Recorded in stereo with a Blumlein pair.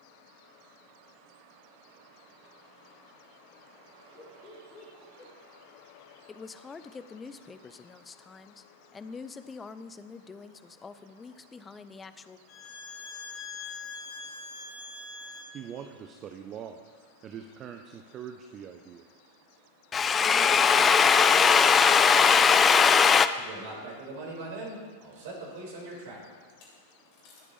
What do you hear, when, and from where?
4.2 s laughter: 35° left, 6.5 m; by 5.3 s 45° left, 5.5 m
6.3 s a woman speaking: 15° left, 0.7 m
12.5 s a violin: 30° left, 3 m
15.5 s a man speaking: 30° right, 0.8 m
19.9 s a drill: 20° left, 0.5 m
23.4 s a man speaking: 50° right, 5.5 m
26.5 s a dropped coin: 45° left, 3.5 m